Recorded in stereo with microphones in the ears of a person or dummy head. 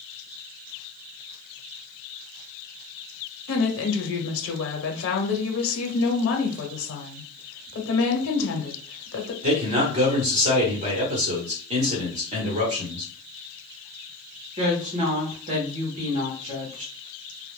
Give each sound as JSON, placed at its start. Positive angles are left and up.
{"t": 3.5, "sound": "a woman speaking", "side_deg": 90, "distance_m": 1.0}
{"t": 9.4, "sound": "a man speaking", "side_deg": -35, "distance_m": 1.0}
{"t": 14.6, "sound": "a woman speaking", "side_deg": -35, "distance_m": 0.9}